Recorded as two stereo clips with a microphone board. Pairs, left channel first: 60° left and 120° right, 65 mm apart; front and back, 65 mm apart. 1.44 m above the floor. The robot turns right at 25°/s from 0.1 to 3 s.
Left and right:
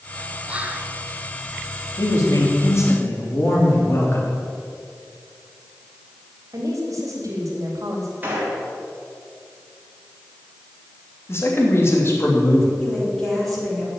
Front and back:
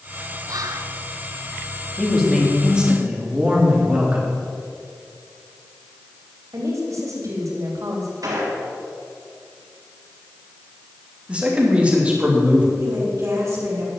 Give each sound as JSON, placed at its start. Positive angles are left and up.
{"t": 0.5, "sound": "whispering", "azimuth_deg": 170, "distance_m": 1.2}
{"t": 2.0, "sound": "a man speaking", "azimuth_deg": 85, "distance_m": 3.5}
{"t": 6.5, "sound": "a woman speaking", "azimuth_deg": -150, "distance_m": 3.0}
{"t": 8.2, "sound": "a gunshot", "azimuth_deg": 180, "distance_m": 3.5}
{"t": 11.3, "sound": "a man speaking", "azimuth_deg": 110, "distance_m": 3.0}
{"t": 12.8, "sound": "a woman speaking", "azimuth_deg": 145, "distance_m": 4.0}